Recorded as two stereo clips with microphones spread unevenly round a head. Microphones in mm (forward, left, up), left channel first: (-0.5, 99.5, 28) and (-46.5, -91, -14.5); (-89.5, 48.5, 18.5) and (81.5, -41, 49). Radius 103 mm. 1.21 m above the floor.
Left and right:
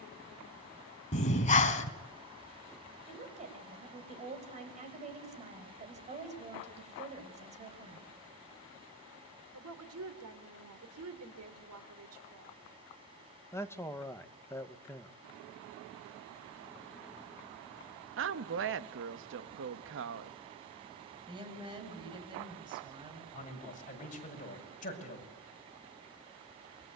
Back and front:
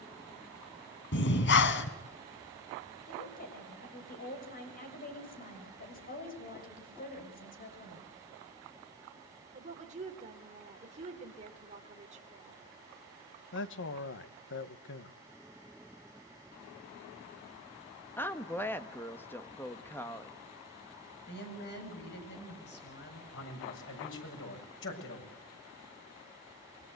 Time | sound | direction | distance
1.1 | breathing | 120° left | 2 m
3.1 | a woman speaking | 160° right | 7 m
9.5 | a woman speaking | 85° right | 3.5 m
13.5 | a man speaking | 160° left | 1.4 m
18.2 | a woman speaking | 125° right | 1.4 m
21.3 | a woman speaking | 170° right | 8 m
23.3 | a man speaking | 130° left | 7.5 m